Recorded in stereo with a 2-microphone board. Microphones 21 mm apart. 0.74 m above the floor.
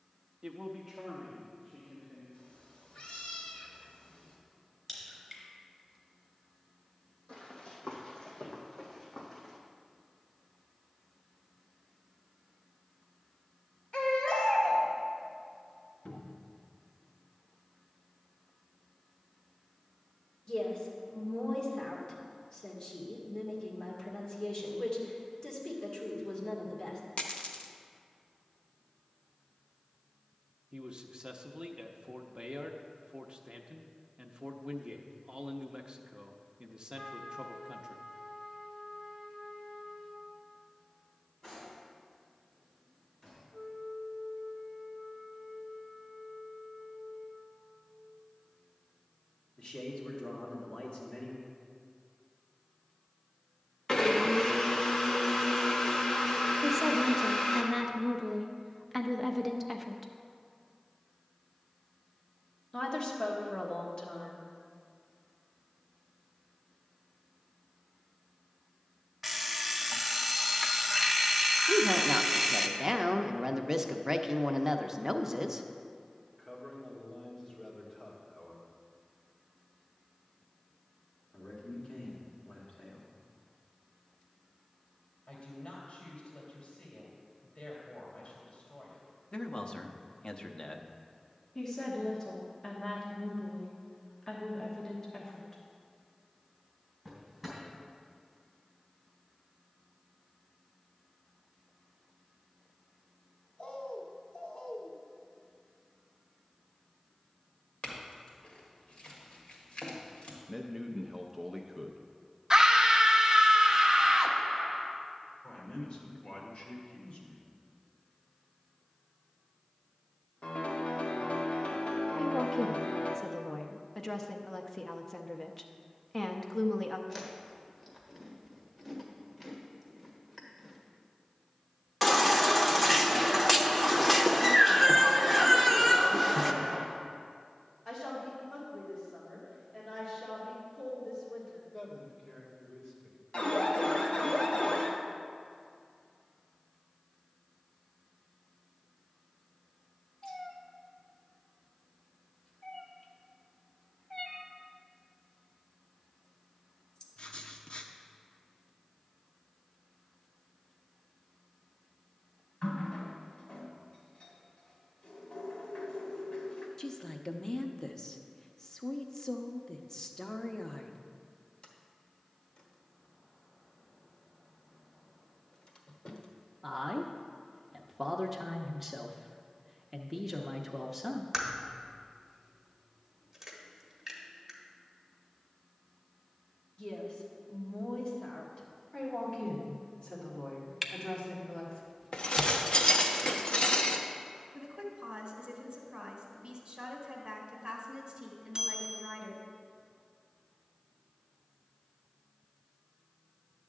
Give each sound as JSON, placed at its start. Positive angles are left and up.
{"t": 0.4, "sound": "a man speaking", "side_deg": -45, "distance_m": 0.6}
{"t": 2.3, "sound": "a cat meowing", "side_deg": 85, "distance_m": 1.7}
{"t": 4.9, "sound": "a crack", "side_deg": 5, "distance_m": 3.0}
{"t": 7.3, "sound": "running footsteps", "side_deg": 60, "distance_m": 2.0}
{"t": 13.9, "sound": "a baby crying", "side_deg": 65, "distance_m": 2.0}
{"t": 16.1, "sound": "a cupboard door", "side_deg": 80, "distance_m": 1.9}
{"t": 20.5, "sound": "a woman speaking", "side_deg": 45, "distance_m": 1.9}
{"t": 27.2, "sound": "a dropped coin", "side_deg": 75, "distance_m": 0.7}
{"t": 30.7, "sound": "a man speaking", "side_deg": -45, "distance_m": 0.6}
{"t": 37.0, "sound": "a trumpet", "side_deg": 45, "distance_m": 1.1}
{"t": 41.4, "sound": "cutlery clinking", "side_deg": 25, "distance_m": 3.5}
{"t": 43.5, "sound": "a flute", "side_deg": 40, "distance_m": 2.0}
{"t": 49.6, "sound": "a man speaking", "side_deg": 55, "distance_m": 1.9}
{"t": 53.9, "sound": "a blender", "side_deg": 35, "distance_m": 0.9}
{"t": 56.6, "sound": "a woman speaking", "side_deg": 0, "distance_m": 0.7}
{"t": 62.7, "sound": "a woman speaking", "side_deg": 50, "distance_m": 1.3}
{"t": 69.2, "sound": "an alarm clock", "side_deg": 0, "distance_m": 0.5}
{"t": 71.7, "sound": "a woman speaking", "side_deg": -20, "distance_m": 0.5}
{"t": 76.4, "sound": "a man speaking", "side_deg": 35, "distance_m": 1.9}
{"t": 81.3, "sound": "a man speaking", "side_deg": 70, "distance_m": 2.0}
{"t": 85.3, "sound": "a woman speaking", "side_deg": 70, "distance_m": 2.0}
{"t": 89.3, "sound": "a man speaking", "side_deg": 50, "distance_m": 0.7}
{"t": 91.5, "sound": "a woman speaking", "side_deg": 25, "distance_m": 1.1}
{"t": 97.0, "sound": "a drawer", "side_deg": 0, "distance_m": 2.5}
{"t": 103.6, "sound": "a bird", "side_deg": 50, "distance_m": 1.1}
{"t": 107.8, "sound": "a clink", "side_deg": 65, "distance_m": 1.7}
{"t": 110.5, "sound": "a man speaking", "side_deg": -10, "distance_m": 0.5}
{"t": 112.5, "sound": "a scream", "side_deg": -30, "distance_m": 0.9}
{"t": 115.4, "sound": "a man speaking", "side_deg": 65, "distance_m": 1.7}
{"t": 120.4, "sound": "a piano", "side_deg": 80, "distance_m": 0.7}
{"t": 122.2, "sound": "a woman speaking", "side_deg": 20, "distance_m": 0.5}
{"t": 127.1, "sound": "chewing", "side_deg": 15, "distance_m": 1.3}
{"t": 132.0, "sound": "a baby crying", "side_deg": 5, "distance_m": 0.6}
{"t": 137.8, "sound": "a woman speaking", "side_deg": 35, "distance_m": 2.0}
{"t": 141.7, "sound": "a man speaking", "side_deg": 40, "distance_m": 2.0}
{"t": 143.3, "sound": "an alarm", "side_deg": 65, "distance_m": 1.0}
{"t": 150.2, "sound": "a cat meowing", "side_deg": 35, "distance_m": 0.9}
{"t": 157.2, "sound": "writing", "side_deg": 60, "distance_m": 0.6}
{"t": 162.6, "sound": "a running tap", "side_deg": 55, "distance_m": 1.6}
{"t": 166.8, "sound": "a woman speaking", "side_deg": 25, "distance_m": 0.6}
{"t": 171.6, "sound": "a sliding door", "side_deg": 60, "distance_m": 1.2}
{"t": 176.6, "sound": "a man speaking", "side_deg": -10, "distance_m": 0.5}
{"t": 181.3, "sound": "a crack", "side_deg": -10, "distance_m": 1.2}
{"t": 186.8, "sound": "a woman speaking", "side_deg": 50, "distance_m": 1.5}
{"t": 188.9, "sound": "a woman speaking", "side_deg": 50, "distance_m": 2.0}
{"t": 190.8, "sound": "a camera shutter", "side_deg": 0, "distance_m": 0.6}
{"t": 192.1, "sound": "dishes clattering", "side_deg": 55, "distance_m": 0.6}
{"t": 194.5, "sound": "a woman speaking", "side_deg": -50, "distance_m": 1.3}
{"t": 198.5, "sound": "a bell", "side_deg": -30, "distance_m": 1.4}